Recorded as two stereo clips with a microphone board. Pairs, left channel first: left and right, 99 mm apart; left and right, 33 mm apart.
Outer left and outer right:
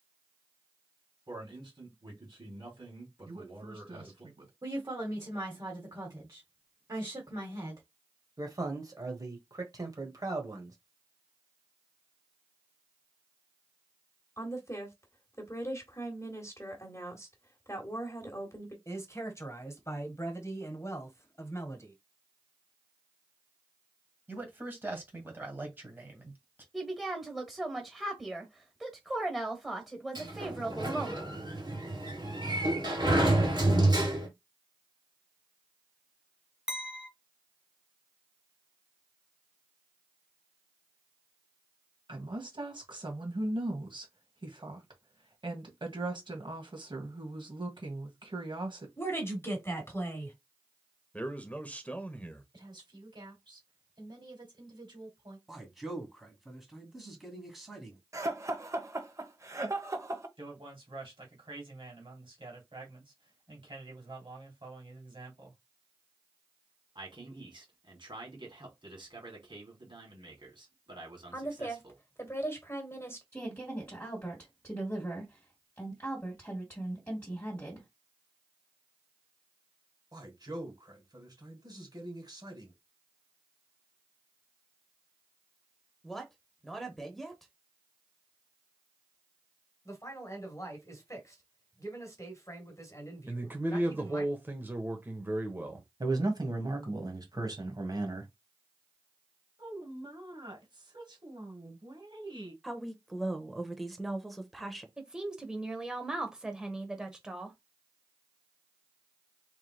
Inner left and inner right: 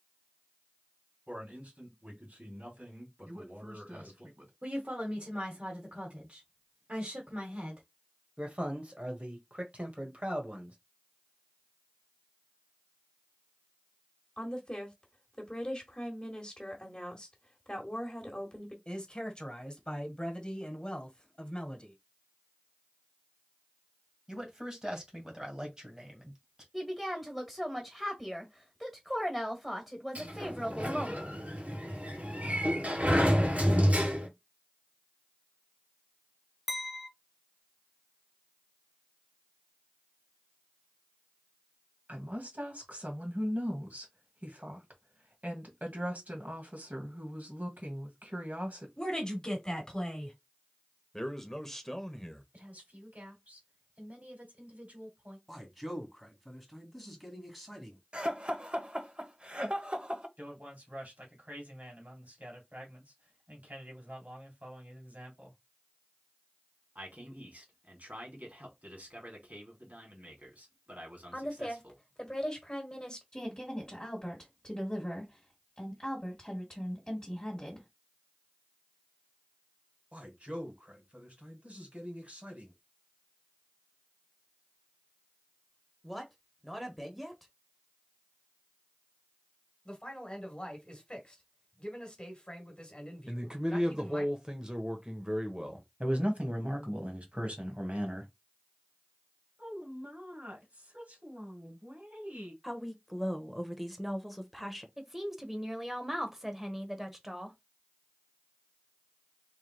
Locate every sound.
1.3 s a man speaking: 50° right (ahead or behind), 2.5 m
3.2 s a man speaking: 65° right (ahead or behind), 2.5 m
4.6 s a woman speaking: 40° right (ahead or behind), 1.9 m
8.4 s a man speaking: 40° right (ahead or behind), 1.5 m
14.4 s a woman speaking: 30° left (ahead or behind), 1.5 m
18.9 s a man speaking: 30° left (ahead or behind), 1.6 m
24.3 s a man speaking: 20° right (ahead or behind), 2 m
26.7 s a woman speaking: 5° right (ahead or behind), 1.5 m
30.1 s a sliding door: 50° right (ahead or behind), 1.9 m
36.7 s a clink: 5° right (ahead or behind), 0.8 m
42.1 s a woman speaking: 55° right (ahead or behind), 2 m
49.0 s a woman speaking: 25° left (ahead or behind), 1.8 m
51.1 s a man speaking: 15° left (ahead or behind), 0.8 m
52.5 s a woman speaking: 50° right (ahead or behind), 2.5 m
55.5 s a man speaking: 5° right (ahead or behind), 2.0 m
58.1 s laughter: 30° right (ahead or behind), 1.0 m
60.4 s a man speaking: 55° right (ahead or behind), 2.5 m
67.0 s a man speaking: 55° right (ahead or behind), 2.5 m
71.3 s a woman speaking: 25° left (ahead or behind), 1.7 m
73.3 s a woman speaking: 20° left (ahead or behind), 1.7 m
80.1 s a man speaking: 45° right (ahead or behind), 2.5 m
86.0 s a man speaking: 5° left (ahead or behind), 1.1 m
89.8 s a man speaking: 30° left (ahead or behind), 1.8 m
93.3 s a man speaking: 20° right (ahead or behind), 1.0 m
96.0 s a man speaking: 40° right (ahead or behind), 1.7 m
99.6 s a woman speaking: 50° right (ahead or behind), 1.7 m
102.6 s a woman speaking: centre (ahead or behind), 0.9 m
105.0 s a woman speaking: 10° right (ahead or behind), 1.1 m